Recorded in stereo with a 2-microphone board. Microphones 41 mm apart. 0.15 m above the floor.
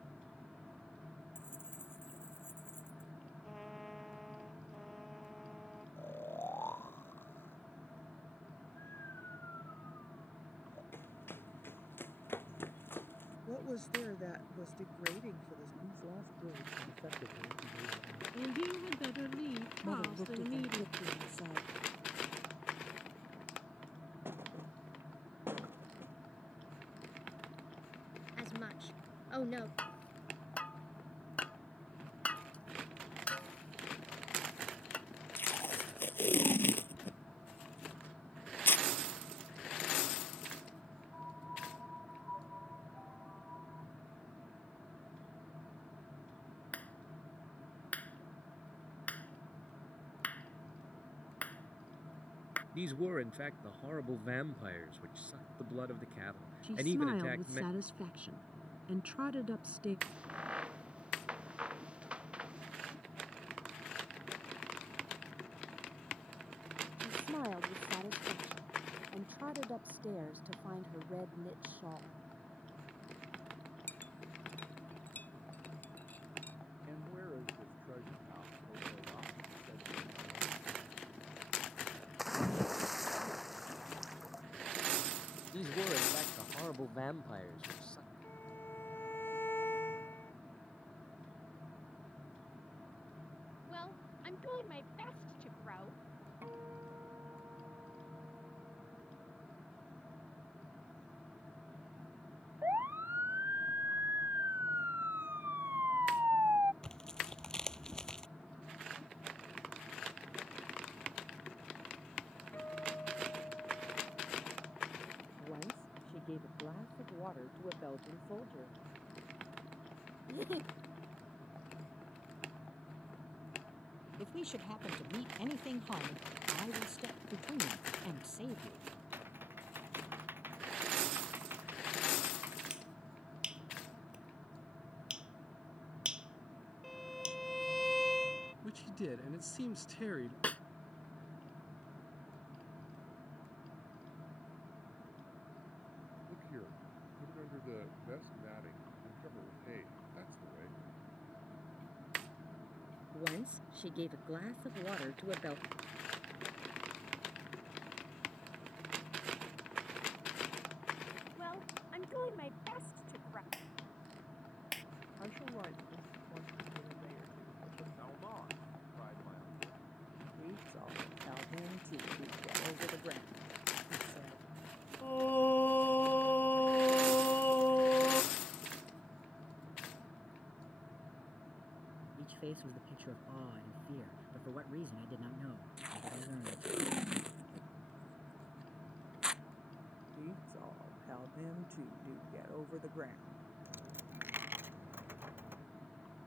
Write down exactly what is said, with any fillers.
What was there that was degrading for this? These last words effectively. And you had better leave fast and immediately inside. As much. Oh no. These were, in fact, the horrible vampires which sucked the blood of the cattle. She and even smiled attacked with satisfaction and trotted upstairs. She smiled with satisfaction and trotted upstairs to find her red knit shawl. And where is this treasure house? These were, in fact, the horrible vampires which sucked. Well, I'm doing my best to grow. Gave a glass of water to a Belgian soldier. If we should happen to meet anything hard, I will step between and save you. Which he did, and it seems Terry... the best matting and cover with hay. That's the way. Once, she gave a glass of water to a belt. Well, I'm doing my best to grow. I shall write this question in a day or two. But now on, cried my uncle. Weeks off without guarantee we get over the ground, he said. Oh! Face was the picture of awe and fear, but for what reason I did not know. I learned. Beats all how them two do get over the ground.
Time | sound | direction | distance
1.4 | keys jangling | 75° left (ahead or behind) | ?
3.4 | a trumpet | centre (ahead or behind) | ?
6.0 | snoring | 75° left (ahead or behind) | ?
10.9 | running footsteps | 80° left | ?
13.5 | a woman speaking | 15° left (ahead or behind) | ?
15.8 | a man speaking | 80° right | ?
18.3 | a woman speaking | 20° left (ahead or behind) | ?
19.8 | a woman speaking | 10° left (ahead or behind) | ?
24.2 | a thud | 85° right | ?
28.4 | a woman speaking | 10° right (ahead or behind) | ?
29.8 | tapping | 40° left (ahead or behind) | ?
35.4 | tape being pulled | 75° left (ahead or behind) | ?
41.1 | a piano | 5° right (ahead or behind) | ?
46.7 | a clap | 45° left (ahead or behind) | ?
52.7 | a man speaking | 35° right (ahead or behind) | ?
56.6 | a woman speaking | 35° right (ahead or behind) | ?
60.1 | a crack | 30° right (ahead or behind) | ?
67.0 | a woman speaking | 50° right (ahead or behind) | ?
73.9 | a clink | 55° left (ahead or behind) | ?
76.9 | a man speaking | 55° right (ahead or behind) | ?
82.2 | a splash | 5° right (ahead or behind) | ?
85.5 | a man speaking | 25° left (ahead or behind) | ?
88.2 | a violin | 70° left (ahead or behind) | ?
93.7 | a woman speaking | 30° left (ahead or behind) | ?
96.4 | a guitar | 75° right (ahead or behind) | ?
102.6 | a siren | 80° right | ?
106.8 | tearing paper | 20° left (ahead or behind) | ?
112.5 | a guitar | 50° left (ahead or behind) | ?
115.4 | a woman speaking | 20° left (ahead or behind) | ?
120.3 | a giggle | 80° right | ?
124.2 | a woman speaking | 15° right (ahead or behind) | ?
129.1 | typing on a keyboard | 80° right | ?
132.7 | a finger snap | 25° right (ahead or behind) | ?
136.8 | a violin | centre (ahead or behind) | ?
138.6 | a man speaking | 5° left (ahead or behind) | ?
140.4 | a snare drum | 40° left (ahead or behind) | ?
146.3 | a man speaking | 55° right (ahead or behind) | ?
153.1 | a woman speaking | 35° right (ahead or behind) | ?
161.4 | a woman speaking | 60° left (ahead or behind) | ?
163.5 | a clap | 5° left (ahead or behind) | ?
165.2 | a woman speaking | 35° left (ahead or behind) | ?
167.9 | a man speaking | 65° left (ahead or behind) | ?
170.3 | a woman speaking | 80° right | ?
175.0 | singing | 65° left (ahead or behind) | ?
182.2 | a man speaking | 45° right (ahead or behind) | ?
185.8 | tape being pulled | 15° right (ahead or behind) | ?
190.1 | a woman speaking | 80° right | ?
193.7 | a dropped coin | 75° right (ahead or behind) | ?